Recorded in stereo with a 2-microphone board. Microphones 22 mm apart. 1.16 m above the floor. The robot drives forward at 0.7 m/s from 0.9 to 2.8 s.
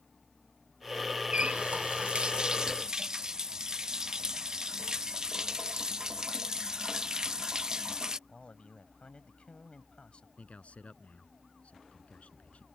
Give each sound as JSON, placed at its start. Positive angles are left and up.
{"t": 1.3, "sound": "a running tap", "side_deg": -60}
{"t": 8.3, "sound": "a man speaking", "side_deg": 55}
{"t": 10.4, "sound": "a man speaking", "side_deg": 90}